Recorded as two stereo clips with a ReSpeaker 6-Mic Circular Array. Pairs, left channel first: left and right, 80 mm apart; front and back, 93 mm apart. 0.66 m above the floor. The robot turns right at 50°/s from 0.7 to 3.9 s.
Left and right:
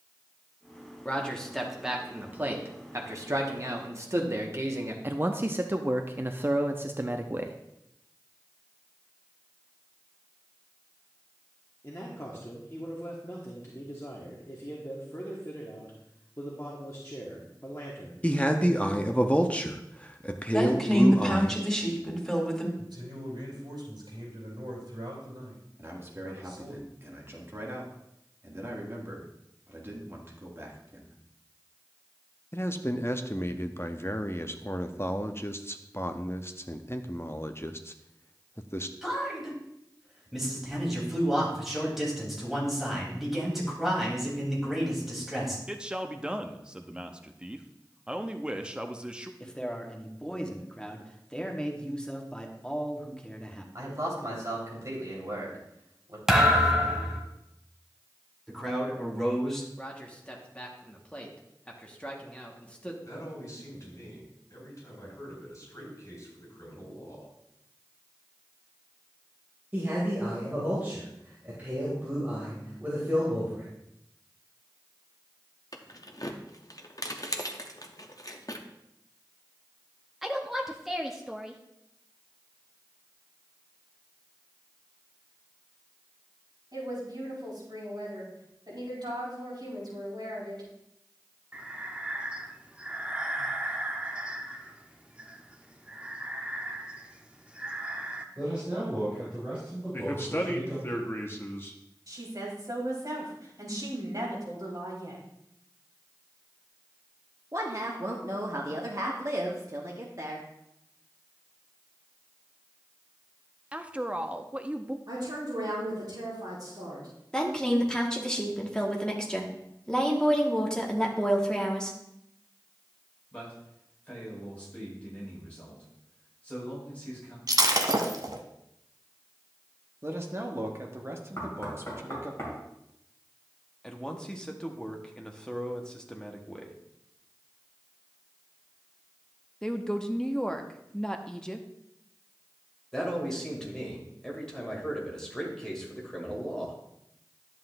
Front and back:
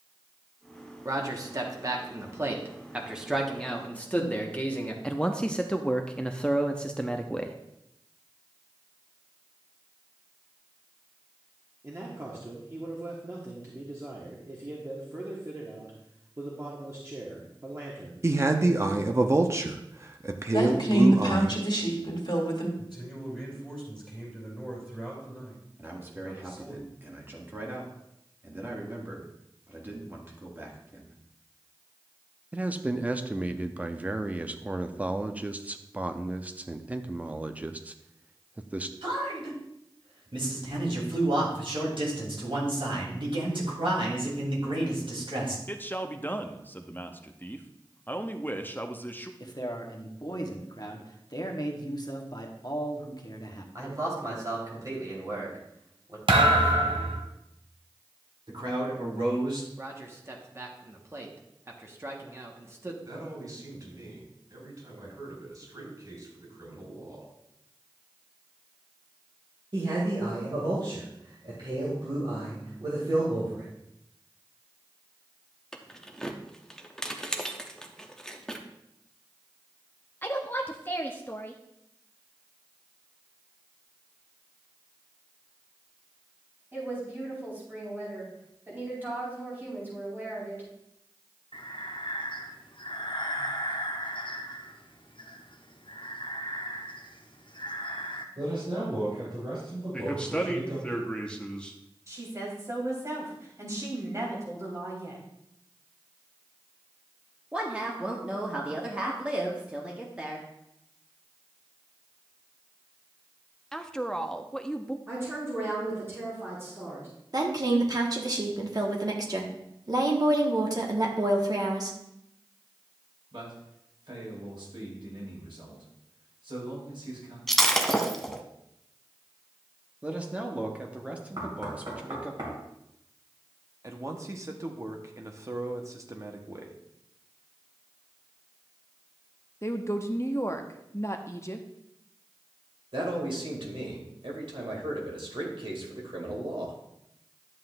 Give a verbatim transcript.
Roger stepped back from the plate after striking out and stood there gazing at... At once he set to work in a thorough and systematic way. In that costume, he would have left nothing to be desired if he had been further fitted out with a bottomless chair, a lantern. He had the eye of a vulture, a pale blue eye. Then came the pouch of the sheep and filled with them. Continual reinforcements came to the north throughout the night. And I was very happy then, and I jumped right out. And then I remembered, but I didn't want to go back again. It has been estimated by various ornithologists, botanists, and entomologists that the... Hide! Missus Tanager flew off a short distance to one side and began to cry as if in the greatest distress. It shall be done, said the master thief. I only wish I was as sure... If there are any boys in the crowd, they are made use of by all who care to have. I had lost myself completely in work. What... The crowd arose. Roger stepped back from the plate after striking out and stood... That always seemed to me, every time I heard of it, a straight case for the criminal law. He had the eye of a vulture, a pale blue eye with a film over it. I don't want a fairy story. It was beautiful spring weather, but neither dogs nor humans were aware of it. Let us now look at the rest of the book. They have studied their graces. She says so herself, and she never told a lie yet. One half won't know how the other half lives till they get there. After all, what you bo- I turned around with a terrified start. Then clean the pouch of the sheep and fill with the mixture. Lay in boiling water and let boil three hours. But fail or speed in any result, so long as his captain... Let us now look at the rest of the books which make up... At once he set to work in a thorough and systematic way. They would go to New York, not Egypt. That always seemed to me, every time I heard of it, a straight case for the criminal law.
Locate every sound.
1.1 s a man speaking: 150° left, 1.2 m; by 4.9 s 65° right, 1.2 m
5.0 s a man speaking: 70° right, 0.5 m
11.8 s a man speaking: 135° left, 1.3 m
18.2 s a man speaking: 150° left, 0.6 m
20.5 s a woman speaking: 5° left, 2.5 m
22.8 s a man speaking: 105° right, 5.5 m
25.8 s a man speaking: 130° right, 1.6 m
32.5 s a man speaking: 120° left, 0.6 m
39.0 s a man speaking: 175° right, 3 m
45.7 s a man speaking: 30° right, 0.6 m
49.4 s a man speaking: 15° left, 1.2 m
53.8 s a man speaking: 135° right, 3.5 m
56.3 s a thud: 175° right, 1.4 m
58.5 s a man speaking: 175° left, 2.5 m
59.8 s a man speaking: 155° left, 1.1 m
63.0 s a man speaking: 140° left, 5.5 m
69.7 s a man speaking: 150° right, 2.5 m
75.7 s keys jangling: 80° left, 0.7 m
80.2 s a woman speaking: 10° right, 0.7 m
86.7 s a woman speaking: 115° right, 4.5 m
91.5 s breathing: 15° right, 0.7 m
98.3 s a man speaking: 160° right, 5 m
99.9 s a man speaking: 70° left, 1.0 m
102.1 s a woman speaking: 125° right, 3 m
107.5 s a woman speaking: 110° right, 1.0 m
113.7 s a woman speaking: 70° right, 0.6 m
115.1 s a woman speaking: 120° right, 4 m
117.3 s a woman speaking: 170° left, 1.3 m
123.3 s a man speaking: 160° left, 5 m
127.5 s breaking glass: 85° right, 0.8 m
130.0 s a man speaking: 115° right, 1.0 m
131.4 s knocking: 145° left, 2.5 m
133.8 s a man speaking: 165° left, 0.9 m
139.6 s a woman speaking: 15° left, 0.7 m
142.9 s a man speaking: 170° left, 2.5 m